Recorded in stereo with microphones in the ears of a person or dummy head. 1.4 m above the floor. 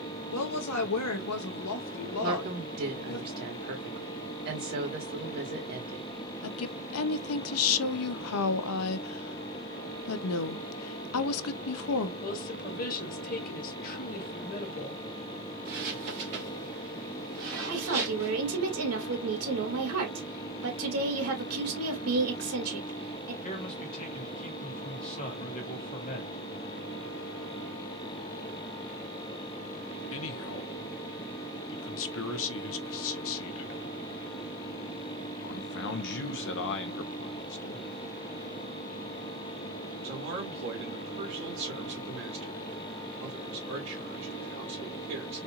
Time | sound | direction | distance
0.3 | a woman speaking | 80° left | 0.7 m
2.2 | a woman speaking | 55° right (ahead or behind) | 1.5 m
6.4 | a woman speaking | 85° left | 0.5 m
12.2 | a woman speaking | 50° left (ahead or behind) | 1.1 m
15.7 | footsteps | 60° right (ahead or behind) | 2.5 m
17.7 | a woman speaking | 85° right | 2.0 m
23.4 | a man speaking | 35° left (ahead or behind) | 1.2 m
30.1 | a man speaking | 80° left | 0.7 m
35.4 | a man speaking | 55° left (ahead or behind) | 0.6 m
40.0 | a man speaking | 65° right (ahead or behind) | 1.9 m